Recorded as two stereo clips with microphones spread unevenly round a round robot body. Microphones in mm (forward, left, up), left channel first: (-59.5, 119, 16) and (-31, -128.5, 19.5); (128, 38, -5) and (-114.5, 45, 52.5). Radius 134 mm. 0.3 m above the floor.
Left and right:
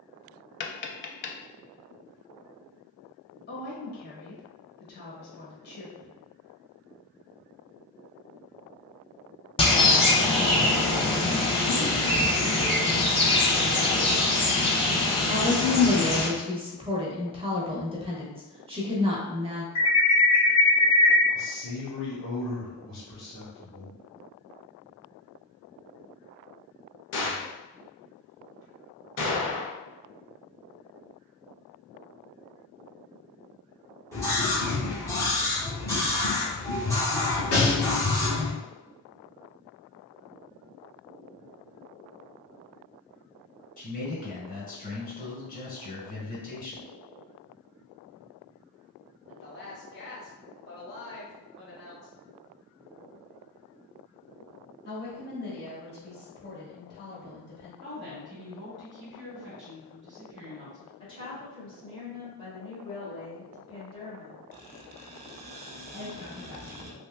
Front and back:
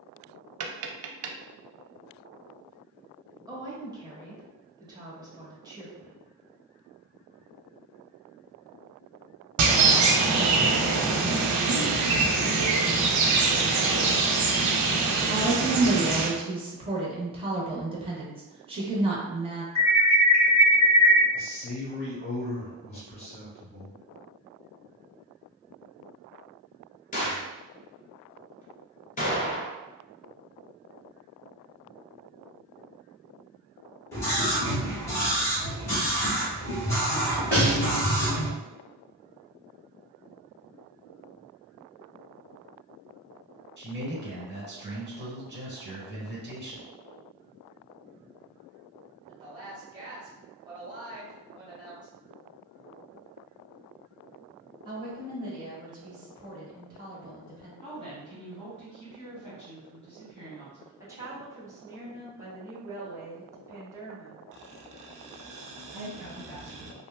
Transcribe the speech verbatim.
Oh, I can carry it, the child responded cheerfully. Alice and Amelia were to be supported in tolerable independence. She could not man. A savory odor was perceptible. She made again that strange little gesture of invitation. At the last gasp, but alive, Hood announced. How Wickham and Lydia were to be supported in tolerable independence. How then can you hope to keep your affection from disappearing altogether? A chaplain from Smyrna by the new railway to Penderma. Head county fast food.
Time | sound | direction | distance
0.6 | tapping | 145° left | 0.5 m
3.5 | a woman speaking | 95° left | 1.2 m
9.6 | a bird | 165° left | 0.8 m
15.3 | a woman speaking | 110° right | 0.9 m
19.8 | an alarm | 95° left | 1.7 m
21.3 | a man speaking | 50° left | 2.0 m
27.1 | a gunshot | 55° left | 1.4 m
34.1 | a scream | 35° left | 1.0 m
37.5 | a snare drum | 90° left | 1.8 m
43.8 | a man speaking | 135° left | 1.5 m
49.3 | a woman speaking | 100° left | 2.0 m
54.9 | a woman speaking | 100° left | 1.2 m
57.8 | a woman speaking | 70° right | 1.5 m
61.0 | a woman speaking | 85° left | 1.2 m
64.5 | a squeak | 140° right | 0.6 m
65.9 | a woman speaking | 155° right | 2.0 m